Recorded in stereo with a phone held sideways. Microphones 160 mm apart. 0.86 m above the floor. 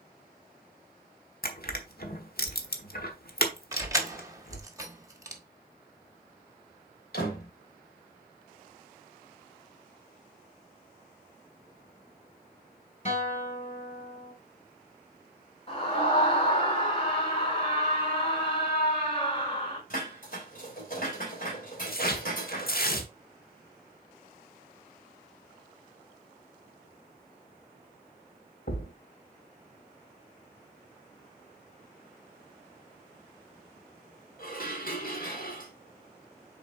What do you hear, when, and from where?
1.4 s crushing: 70° left (ahead or behind), 1.1 m
3.7 s keys jangling: 20° right (ahead or behind), 1.2 m
7.1 s a door slam: 75° left (ahead or behind), 2.5 m
13.1 s a guitar: 45° left (ahead or behind), 4 m
15.7 s a scream: 40° left (ahead or behind), 3.5 m
19.9 s dishes clattering: 60° left (ahead or behind), 2.5 m
21.9 s tearing paper: 65° left (ahead or behind), 1.1 m
28.7 s a thud: 70° left (ahead or behind), 1.1 m
34.4 s dishes clattering: 60° left (ahead or behind), 1.8 m